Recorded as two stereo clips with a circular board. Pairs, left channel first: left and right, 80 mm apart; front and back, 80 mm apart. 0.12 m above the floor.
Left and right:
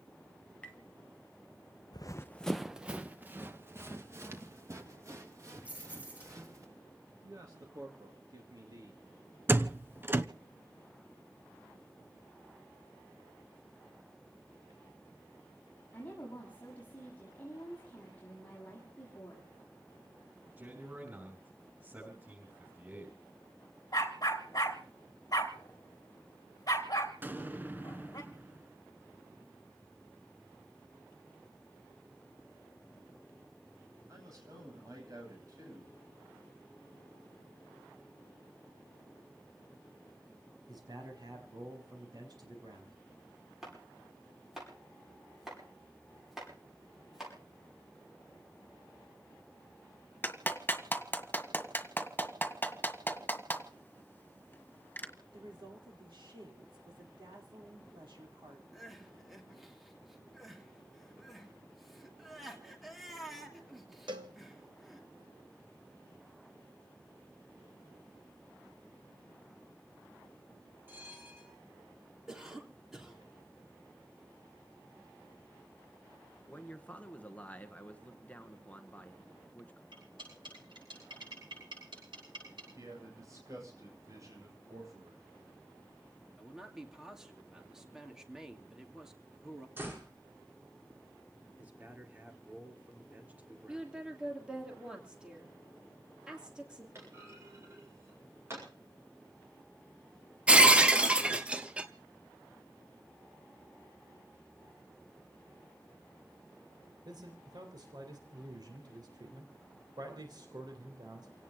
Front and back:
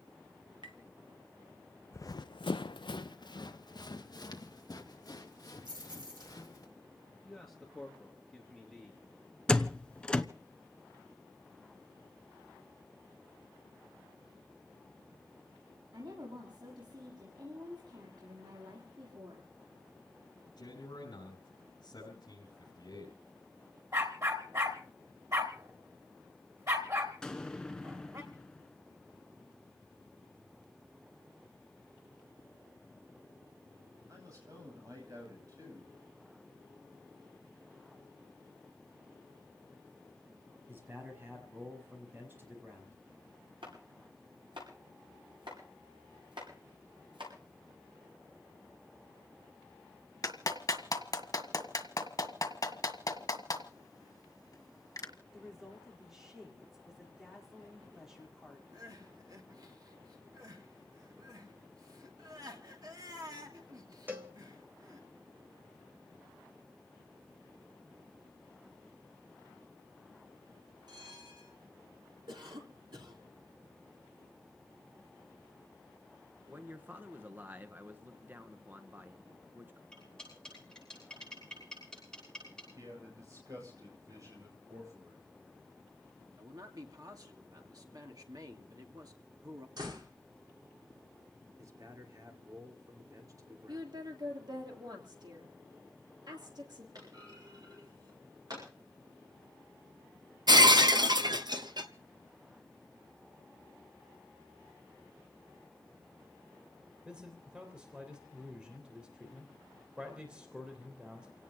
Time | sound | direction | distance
0.6 | tapping | 165° left | 1.4 m
1.9 | running footsteps | 55° left | 0.5 m
5.7 | keys jangling | 165° right | 4.5 m
7.2 | a man speaking | 85° right | 2 m
9.5 | a door slam | 65° right | 0.8 m
15.9 | a woman speaking | 160° left | 7 m
20.6 | a man speaking | 25° right | 5.5 m
23.9 | a dog barking | 130° left | 3 m
27.2 | an explosion | 70° right | 1.1 m
34.1 | a man speaking | 135° right | 9 m
40.7 | a man speaking | 120° right | 5.5 m
43.6 | chopping | straight behind | 9.5 m
50.2 | a clap | 25° left | 1.7 m
55.3 | a woman speaking | 95° right | 4.5 m
58.7 | crying | straight behind | 2.5 m
64.1 | a cowbell | 110° right | 1.3 m
70.9 | a bell | 155° right | 7.5 m
72.3 | a cough | 175° right | 4 m
76.5 | a man speaking | 140° left | 1.2 m
79.9 | cutlery clinking | 80° right | 10 m
82.8 | a man speaking | 135° right | 8 m
86.4 | a man speaking | 175° right | 2.5 m
89.8 | a door slam | 155° right | 4.5 m
91.6 | a man speaking | 155° right | 2.5 m
93.7 | a woman speaking | 170° right | 3 m
97.0 | a clunk | 145° right | 8.5 m
100.5 | breaking glass | 165° right | 1.0 m
107.0 | a man speaking | 105° right | 3.5 m